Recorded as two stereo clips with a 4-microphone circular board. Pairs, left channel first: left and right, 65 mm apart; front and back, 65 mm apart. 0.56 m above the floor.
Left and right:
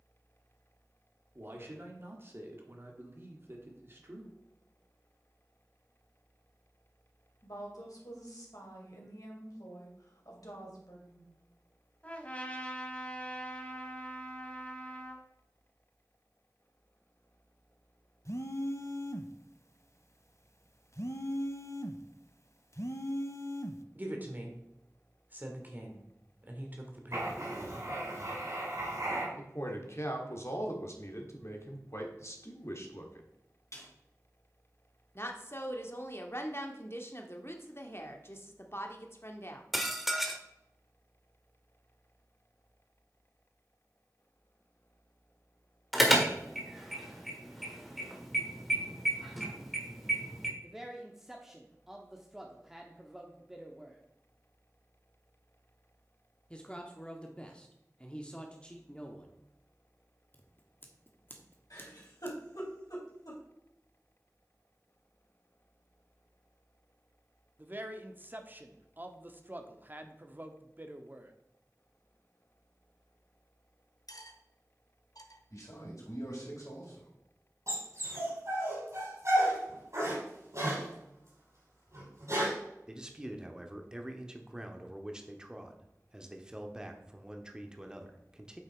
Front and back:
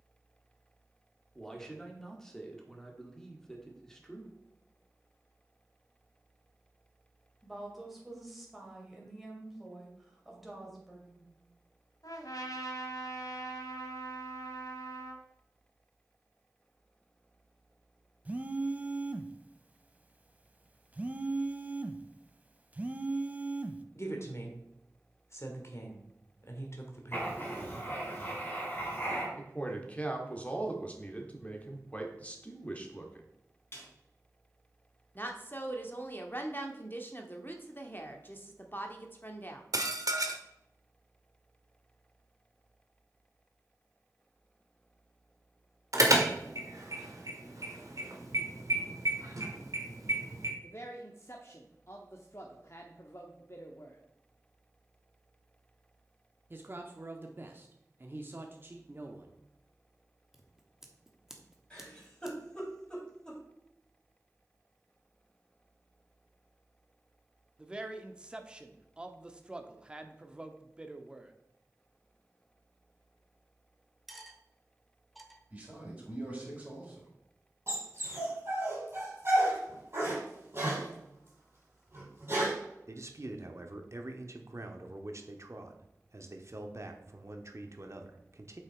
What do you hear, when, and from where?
1.4 s a man speaking: 80° right, 1.6 m
7.4 s a woman speaking: 95° left, 2.5 m
12.0 s a trumpet: 20° left, 1.3 m
18.2 s a phone buzzing: 115° left, 0.6 m
23.9 s a woman speaking: 35° right, 1.7 m
27.1 s writing: 60° right, 4 m
29.4 s a man speaking: 65° left, 1.5 m
33.7 s a snare drum: 50° left, 3 m
35.1 s a woman speaking: 50° left, 1.0 m
39.7 s dishes clattering: straight behind, 0.9 m
45.9 s an alarm: straight behind, 1.7 m
50.6 s a man speaking: 10° right, 0.8 m
56.5 s a man speaking: 155° left, 0.8 m
60.3 s scissors: 105° left, 1.2 m
61.7 s a giggle: 75° left, 3 m
67.6 s a man speaking: 120° right, 0.8 m
74.1 s cutlery clinking: 90° left, 0.9 m
75.5 s a man speaking: 110° left, 4 m
77.7 s a dog barking: 130° right, 5 m
82.9 s a man speaking: 165° right, 1.0 m